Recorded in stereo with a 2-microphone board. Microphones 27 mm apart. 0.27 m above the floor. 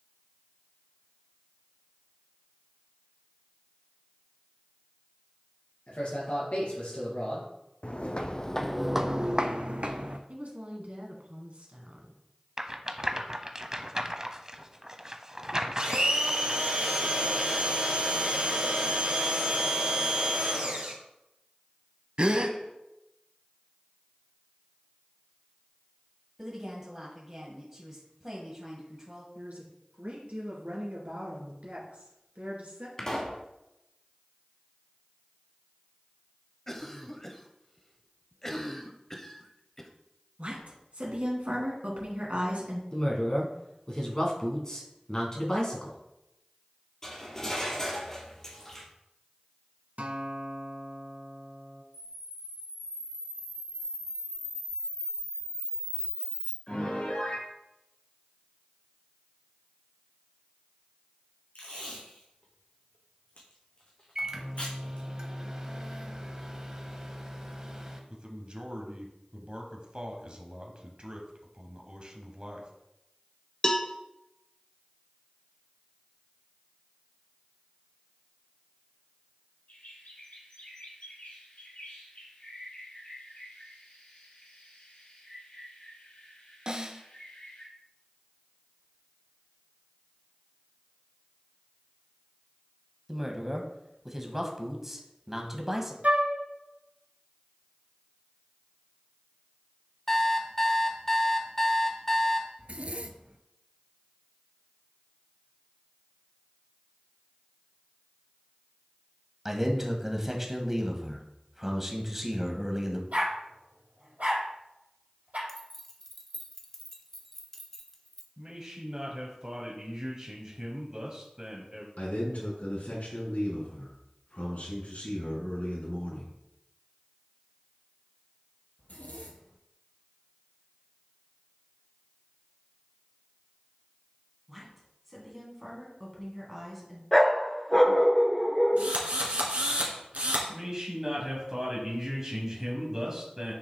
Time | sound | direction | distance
5.9 | a man speaking | 55° left (ahead or behind) | 4 m
7.8 | footsteps | 50° left (ahead or behind) | 0.9 m
10.3 | a woman speaking | 55° right (ahead or behind) | 2 m
12.6 | a rattle | 20° right (ahead or behind) | 0.7 m
15.8 | a blender | 65° right (ahead or behind) | 4.5 m
22.2 | a gasp | 45° right (ahead or behind) | 0.7 m
26.4 | a woman speaking | 20° right (ahead or behind) | 1.5 m
29.4 | a woman speaking | 60° right (ahead or behind) | 3 m
33.0 | a pop | 20° left (ahead or behind) | 1.5 m
36.7 | a cough | 15° left (ahead or behind) | 1.0 m
40.4 | a woman speaking | 55° right (ahead or behind) | 3 m
42.9 | a woman speaking | 25° left (ahead or behind) | 2.5 m
47.0 | cutlery clinking | 15° left (ahead or behind) | 3.5 m
50.0 | a guitar | 70° right (ahead or behind) | 1.2 m
51.9 | a camera shutter | 35° right (ahead or behind) | 3 m
56.7 | a piano | 50° left (ahead or behind) | 4.5 m
61.5 | tape being pulled | 50° left (ahead or behind) | 2.5 m
64.2 | a microwave | 30° right (ahead or behind) | 1.3 m
68.1 | a man speaking | 40° right (ahead or behind) | 1.6 m
73.6 | a cowbell | 30° left (ahead or behind) | 0.7 m
79.7 | a bird | 85° left | 4.5 m
86.7 | a snare drum | 35° right (ahead or behind) | 0.9 m
93.1 | a woman speaking | 10° right (ahead or behind) | 1.4 m
96.0 | a flute | 80° right | 1.2 m
100.1 | an alarm clock | 10° left (ahead or behind) | 0.9 m
102.6 | a zipper | 60° right (ahead or behind) | 0.7 m
109.5 | a man speaking | 10° right (ahead or behind) | 1.5 m
113.1 | a dog barking | 65° right (ahead or behind) | 4 m
115.5 | keys jangling | 15° left (ahead or behind) | 1.2 m
118.4 | a man speaking | 30° right (ahead or behind) | 1.2 m
122.0 | a man speaking | 55° left (ahead or behind) | 3 m
128.8 | a zipper | 75° left (ahead or behind) | 1.7 m
134.5 | a woman speaking | 5° right (ahead or behind) | 2.5 m
137.1 | a dog barking | 15° left (ahead or behind) | 0.8 m
138.8 | a drill | 70° right (ahead or behind) | 2 m
140.5 | a man speaking | 20° right (ahead or behind) | 1.6 m